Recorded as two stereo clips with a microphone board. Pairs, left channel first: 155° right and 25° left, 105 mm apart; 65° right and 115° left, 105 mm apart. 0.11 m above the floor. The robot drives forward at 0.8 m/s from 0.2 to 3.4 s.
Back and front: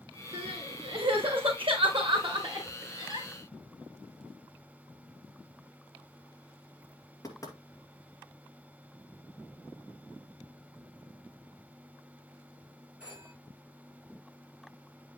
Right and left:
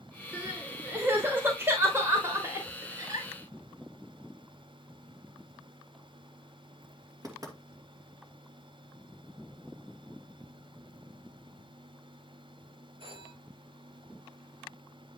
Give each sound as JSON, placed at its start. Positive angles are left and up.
{"t": 0.3, "sound": "crying", "azimuth_deg": 40, "distance_m": 5.0}
{"t": 7.2, "sound": "knocking", "azimuth_deg": 155, "distance_m": 2.0}
{"t": 13.0, "sound": "a phone ringing", "azimuth_deg": 95, "distance_m": 6.5}